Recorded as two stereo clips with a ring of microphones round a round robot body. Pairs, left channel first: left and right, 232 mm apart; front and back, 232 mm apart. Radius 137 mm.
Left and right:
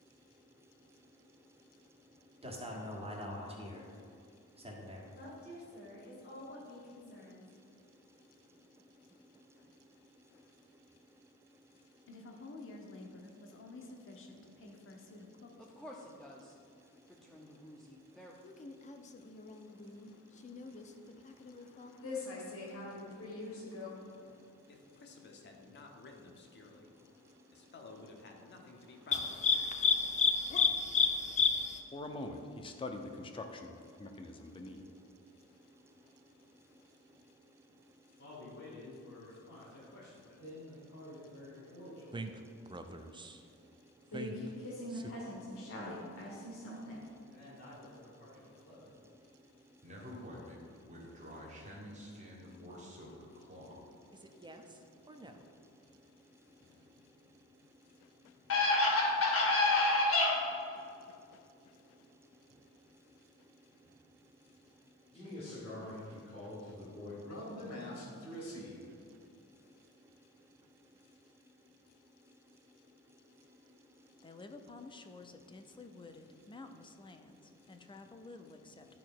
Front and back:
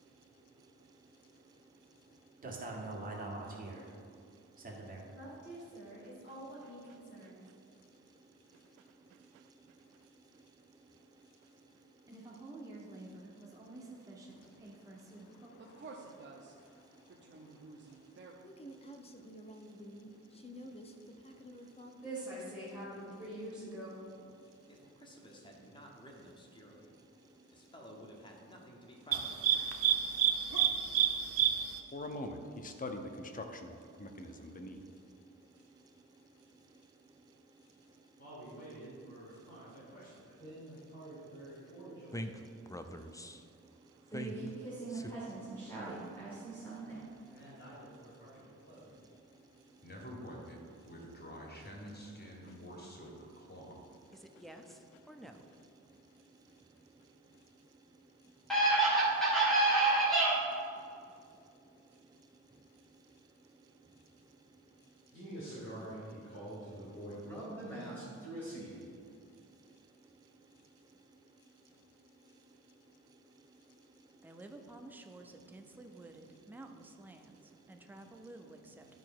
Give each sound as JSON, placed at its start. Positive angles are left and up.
{"t": 2.4, "sound": "a man speaking", "azimuth_deg": -145, "distance_m": 1.8}
{"t": 5.1, "sound": "a woman speaking", "azimuth_deg": 45, "distance_m": 3.0}
{"t": 12.1, "sound": "a woman speaking", "azimuth_deg": 105, "distance_m": 1.2}
{"t": 15.6, "sound": "a woman speaking", "azimuth_deg": 180, "distance_m": 0.8}
{"t": 18.4, "sound": "a woman speaking", "azimuth_deg": 50, "distance_m": 0.7}
{"t": 22.0, "sound": "a woman speaking", "azimuth_deg": 95, "distance_m": 3.0}
{"t": 24.7, "sound": "a man speaking", "azimuth_deg": 65, "distance_m": 1.2}
{"t": 29.1, "sound": "a dog barking", "azimuth_deg": 150, "distance_m": 0.6}
{"t": 31.9, "sound": "a man speaking", "azimuth_deg": 30, "distance_m": 0.7}
{"t": 38.2, "sound": "a man speaking", "azimuth_deg": 50, "distance_m": 3.0}
{"t": 40.4, "sound": "a man speaking", "azimuth_deg": 70, "distance_m": 3.5}
{"t": 42.1, "sound": "a man speaking", "azimuth_deg": -55, "distance_m": 0.5}
{"t": 44.1, "sound": "a woman speaking", "azimuth_deg": 80, "distance_m": 1.7}
{"t": 47.3, "sound": "a man speaking", "azimuth_deg": 40, "distance_m": 3.0}
{"t": 49.8, "sound": "a man speaking", "azimuth_deg": -35, "distance_m": 1.8}
{"t": 54.1, "sound": "a woman speaking", "azimuth_deg": -85, "distance_m": 0.6}
{"t": 58.5, "sound": "a scream", "azimuth_deg": 90, "distance_m": 2.5}
{"t": 65.1, "sound": "a man speaking", "azimuth_deg": 25, "distance_m": 3.5}
{"t": 67.2, "sound": "a man speaking", "azimuth_deg": 85, "distance_m": 3.0}
{"t": 74.2, "sound": "a woman speaking", "azimuth_deg": 110, "distance_m": 0.6}